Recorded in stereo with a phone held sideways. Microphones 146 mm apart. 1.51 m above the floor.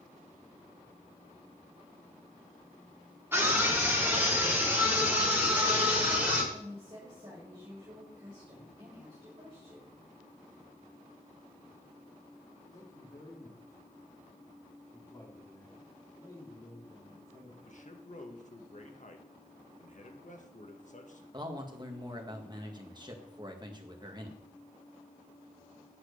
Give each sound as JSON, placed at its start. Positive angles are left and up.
{"t": 3.3, "sound": "a scream", "side_deg": -15, "distance_m": 3.5}
{"t": 6.5, "sound": "a woman speaking", "side_deg": -30, "distance_m": 4.0}
{"t": 12.7, "sound": "a man speaking", "side_deg": 20, "distance_m": 4.0}
{"t": 17.6, "sound": "a man speaking", "side_deg": 55, "distance_m": 1.9}
{"t": 21.3, "sound": "a man speaking", "side_deg": -30, "distance_m": 2.0}